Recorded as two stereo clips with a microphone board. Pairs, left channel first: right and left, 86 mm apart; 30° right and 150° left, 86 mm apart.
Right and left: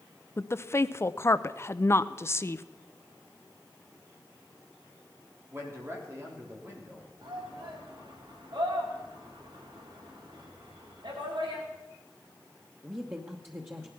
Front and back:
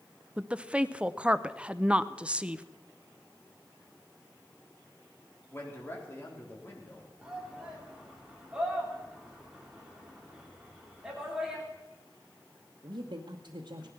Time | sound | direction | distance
0.4 | a woman speaking | 135° right | 0.6 m
5.5 | a man speaking | 30° left | 3.5 m
7.2 | a shout | 70° left | 4 m
12.8 | a woman speaking | 155° left | 1.2 m